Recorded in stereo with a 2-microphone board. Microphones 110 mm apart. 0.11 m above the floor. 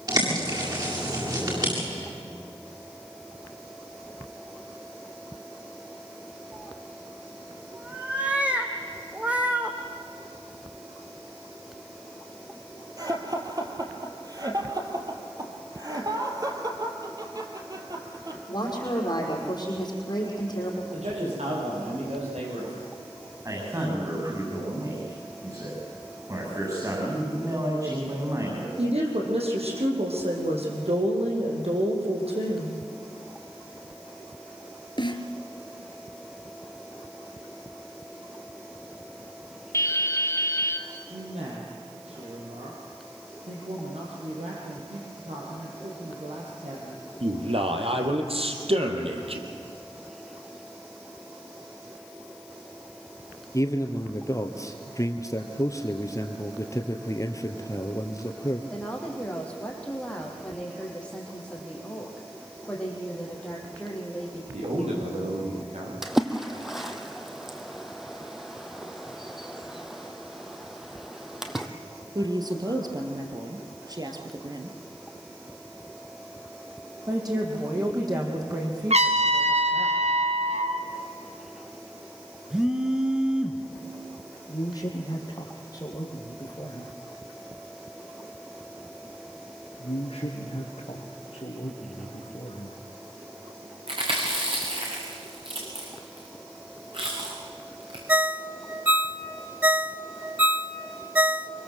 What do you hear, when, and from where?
0.1 s a bird: 35° right (ahead or behind), 8 m
6.5 s a cat meowing: 10° right (ahead or behind), 1.9 m
13.0 s laughter: 35° right (ahead or behind), 3.5 m
18.5 s a woman speaking: 40° left (ahead or behind), 5.5 m
20.9 s a man speaking: 80° right, 10 m
23.4 s a man speaking: 30° right (ahead or behind), 8.5 m
28.8 s a woman speaking: 65° right (ahead or behind), 5.5 m
35.0 s a snare drum: 45° left (ahead or behind), 2 m
39.7 s dripping: 25° left (ahead or behind), 1.1 m
41.1 s a man speaking: 70° right (ahead or behind), 5 m
47.2 s a man speaking: 60° right (ahead or behind), 3 m
53.5 s a man speaking: 30° left (ahead or behind), 1.9 m
58.7 s a woman speaking: 10° left (ahead or behind), 5 m
64.5 s a man speaking: 80° right, 9 m
66.0 s a splash: 5° right (ahead or behind), 2.0 m
72.2 s a woman speaking: 40° right (ahead or behind), 2.5 m
77.1 s a woman speaking: 35° right (ahead or behind), 5.5 m
78.9 s a trumpet: 75° right (ahead or behind), 2.5 m
82.5 s a phone buzzing: 5° right (ahead or behind), 1.4 m
84.5 s a man speaking: 35° left (ahead or behind), 3.5 m
89.8 s a man speaking: 60° left (ahead or behind), 4 m
93.9 s chewing: 50° right (ahead or behind), 6.5 m
98.1 s a ringtone: 15° right (ahead or behind), 0.7 m